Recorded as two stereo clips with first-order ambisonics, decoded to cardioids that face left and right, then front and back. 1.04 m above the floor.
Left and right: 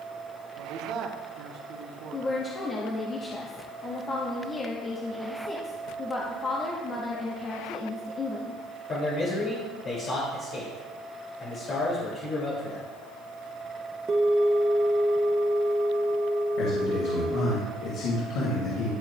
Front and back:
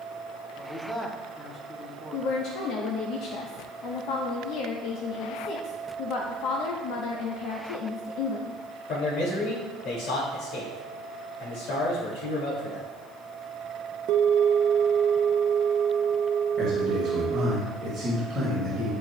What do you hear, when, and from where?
0.6 s a man speaking: 75° right, 1.0 m
2.1 s a woman speaking: 20° left, 0.9 m
8.9 s a man speaking: 35° left, 2 m
14.1 s a bell: 155° right, 0.5 m
16.6 s a man speaking: 85° left, 2 m